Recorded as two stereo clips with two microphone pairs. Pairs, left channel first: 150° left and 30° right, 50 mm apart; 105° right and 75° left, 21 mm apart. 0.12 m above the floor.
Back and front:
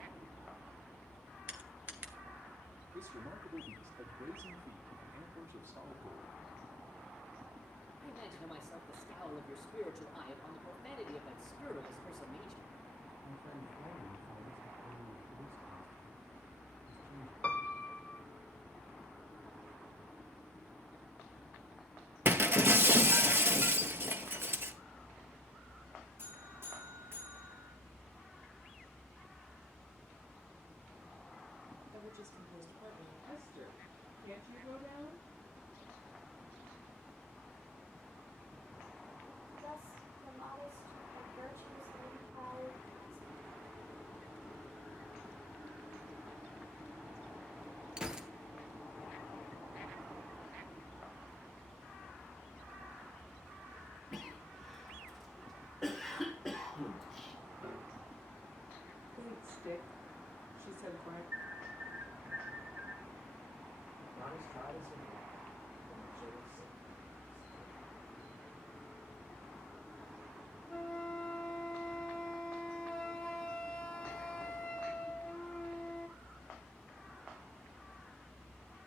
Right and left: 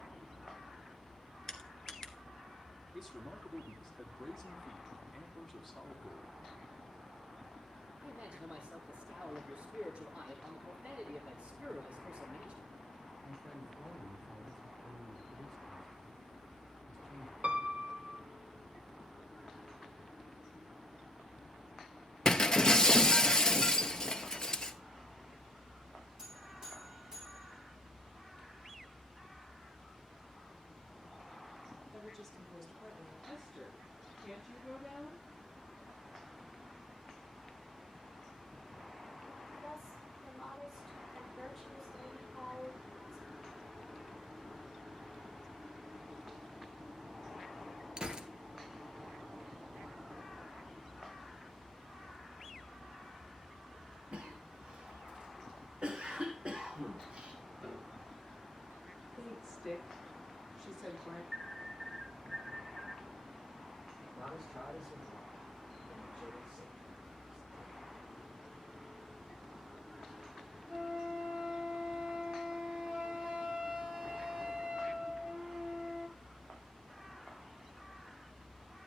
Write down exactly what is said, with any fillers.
This remarkable beast had brazen feet and antlers of solid gold. I imagine to myself the scowl of your spiritual eye upon the profanity of that scurrilous personation. My friend Florian found it over the police station. Just composed partly. Esther, can't you go down? Thus, the modest and virtuous lady called. Please stick, she said quietly. Not as tried as it was.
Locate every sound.
1.5 s crushing: 45° right, 1.3 m
2.9 s a man speaking: 20° right, 3.5 m
8.0 s a man speaking: 65° left, 4.5 m
13.2 s a man speaking: 20° right, 4 m
17.4 s a piano: 80° left, 1.2 m
22.2 s breaking glass: 55° right, 0.7 m
26.2 s a buzzer: 5° left, 5.5 m
31.9 s a woman speaking: 15° right, 5.5 m
33.2 s a woman speaking: 30° right, 8 m
39.6 s a woman speaking: 20° right, 10 m
48.0 s a gunshot: 35° left, 1.0 m
54.1 s a cough: 65° left, 2.5 m
57.6 s a piano: 5° left, 4 m
59.2 s a woman speaking: straight ahead, 6.5 m
61.3 s an alarm: 10° right, 1.5 m
64.1 s a man speaking: 10° left, 7 m
70.7 s a flute: 80° left, 2 m